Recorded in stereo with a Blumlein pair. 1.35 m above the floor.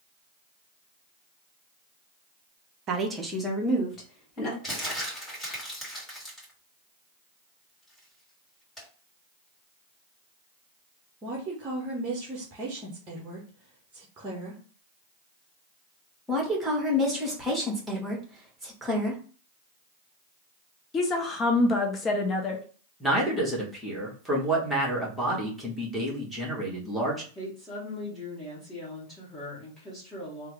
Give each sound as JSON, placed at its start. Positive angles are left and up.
{"t": 2.9, "sound": "a woman speaking", "azimuth_deg": -35, "distance_m": 0.6}
{"t": 4.6, "sound": "crumpling", "azimuth_deg": 15, "distance_m": 2.0}
{"t": 11.2, "sound": "a woman speaking", "azimuth_deg": -25, "distance_m": 0.9}
{"t": 16.3, "sound": "a woman speaking", "azimuth_deg": -10, "distance_m": 1.5}
{"t": 20.9, "sound": "a woman speaking", "azimuth_deg": 20, "distance_m": 0.7}
{"t": 23.0, "sound": "a man speaking", "azimuth_deg": -5, "distance_m": 1.4}
{"t": 27.4, "sound": "a woman speaking", "azimuth_deg": 10, "distance_m": 1.4}